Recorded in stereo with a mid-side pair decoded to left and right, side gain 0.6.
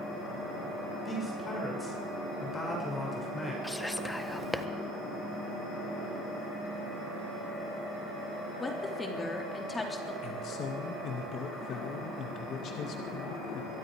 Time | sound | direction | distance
1.1 | a man speaking | 25° left | 6 m
3.6 | whispering | 5° left | 1.5 m
8.6 | a woman speaking | 20° left | 3.5 m
10.2 | a man speaking | 50° left | 2 m